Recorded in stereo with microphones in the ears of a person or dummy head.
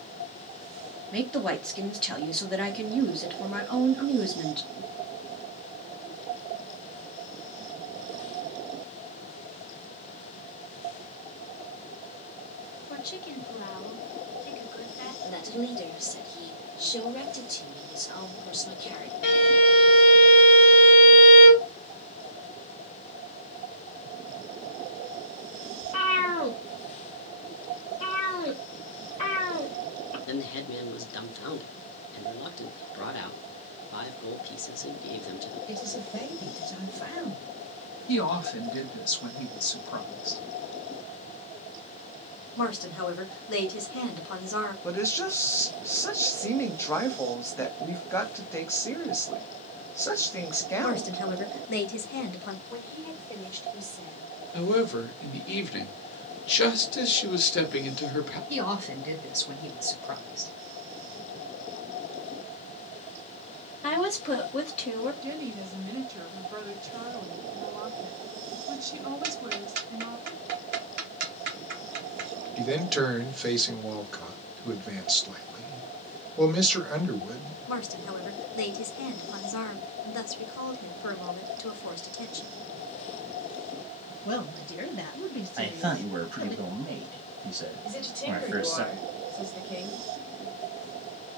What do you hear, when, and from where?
1.1 s a woman speaking: 5° left (ahead or behind), 1.3 m
12.9 s a woman speaking: 50° left (ahead or behind), 1.0 m
15.2 s a woman speaking: 15° left (ahead or behind), 1.2 m
19.2 s a violin: 45° left (ahead or behind), 1.1 m
25.8 s a cat meowing: 30° left (ahead or behind), 1.4 m
30.3 s a man speaking: 65° left (ahead or behind), 0.7 m
35.7 s a man speaking: 20° left (ahead or behind), 1.4 m
38.1 s a woman speaking: 70° left (ahead or behind), 0.7 m
42.6 s a woman speaking: 80° left, 0.9 m
44.8 s a woman speaking: 15° left (ahead or behind), 0.6 m
50.8 s a woman speaking: 50° left (ahead or behind), 0.6 m
52.7 s a woman speaking: 15° left (ahead or behind), 1.3 m
54.5 s a woman speaking: 55° left (ahead or behind), 1.0 m
58.5 s a woman speaking: 10° left (ahead or behind), 1.5 m
63.8 s a woman speaking: 35° left (ahead or behind), 1.2 m
65.2 s a woman speaking: 20° right (ahead or behind), 0.8 m
69.2 s ticking: 60° right (ahead or behind), 0.7 m
72.6 s a man speaking: centre (ahead or behind), 1.0 m
77.7 s a woman speaking: 80° left, 0.7 m
84.2 s a woman speaking: 40° left (ahead or behind), 0.6 m
85.6 s a man speaking: 25° right (ahead or behind), 0.8 m
87.8 s a woman speaking: 20° left (ahead or behind), 1.4 m